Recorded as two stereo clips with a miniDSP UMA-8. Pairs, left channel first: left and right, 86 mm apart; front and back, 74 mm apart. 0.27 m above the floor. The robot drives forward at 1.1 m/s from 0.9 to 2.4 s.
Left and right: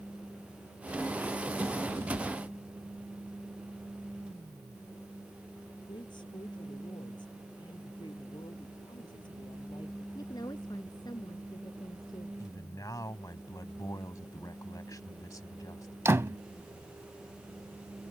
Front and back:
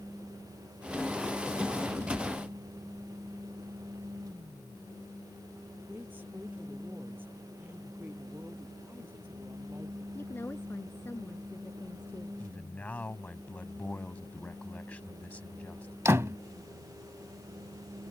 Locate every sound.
5.9 s a woman speaking: 115° left
10.2 s a woman speaking: 55° left
12.4 s a man speaking: 65° left
16.1 s a door slam: 140° right